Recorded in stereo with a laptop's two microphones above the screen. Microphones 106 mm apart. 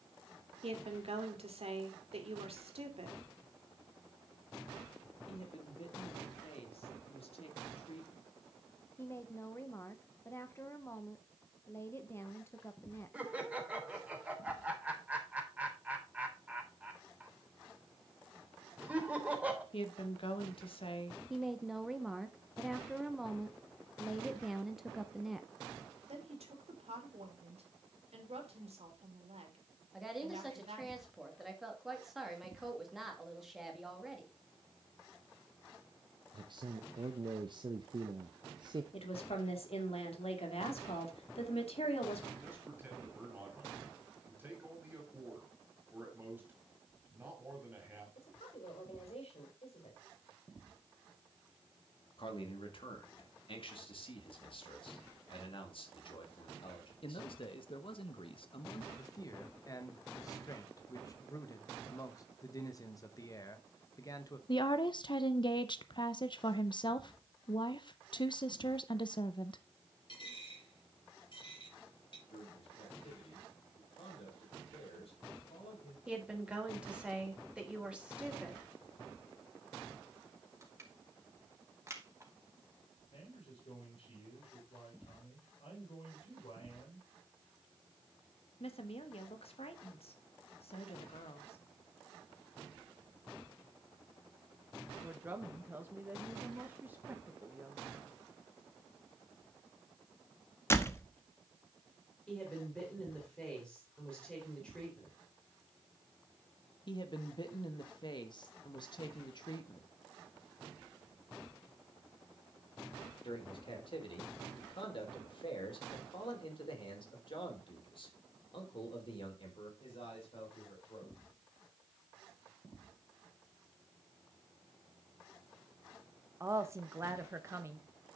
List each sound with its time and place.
0.6 s a woman speaking: 70° right (ahead or behind), 2.5 m
5.3 s a woman speaking: 70° left (ahead or behind), 2 m
9.0 s a woman speaking: 25° left (ahead or behind), 0.9 m
13.1 s laughter: 15° right (ahead or behind), 3.5 m
19.7 s a woman speaking: 60° left (ahead or behind), 1.2 m
21.3 s a woman speaking: 5° right (ahead or behind), 0.6 m
26.1 s a woman speaking: 85° right, 2.5 m
29.9 s a woman speaking: centre (ahead or behind), 1.9 m
36.3 s a man speaking: 45° right (ahead or behind), 0.7 m
38.9 s a woman speaking: 70° left (ahead or behind), 2.5 m
42.4 s a man speaking: 20° right (ahead or behind), 3 m
48.1 s a woman speaking: 80° left, 4 m
52.2 s a man speaking: 55° left (ahead or behind), 1.9 m
57.0 s a man speaking: 55° left (ahead or behind), 1.0 m
59.0 s a man speaking: 35° left (ahead or behind), 1.0 m
64.5 s a woman speaking: 50° left (ahead or behind), 0.6 m
70.1 s a dropped coin: 50° left (ahead or behind), 5 m
72.3 s a man speaking: 70° left (ahead or behind), 5.5 m
76.1 s a woman speaking: 10° right (ahead or behind), 3.5 m
80.6 s crushing: 30° right (ahead or behind), 3 m
83.1 s a man speaking: 60° left (ahead or behind), 4 m
88.6 s a woman speaking: 70° left (ahead or behind), 1.4 m
95.0 s a woman speaking: 20° right (ahead or behind), 1.0 m
100.7 s a door slam: 25° left (ahead or behind), 1.0 m
102.3 s a woman speaking: 10° left (ahead or behind), 4 m
106.9 s a woman speaking: 45° left (ahead or behind), 1.1 m
113.2 s a man speaking: 55° left (ahead or behind), 3 m
119.8 s a man speaking: 55° left (ahead or behind), 3.5 m
126.4 s a woman speaking: 25° right (ahead or behind), 0.9 m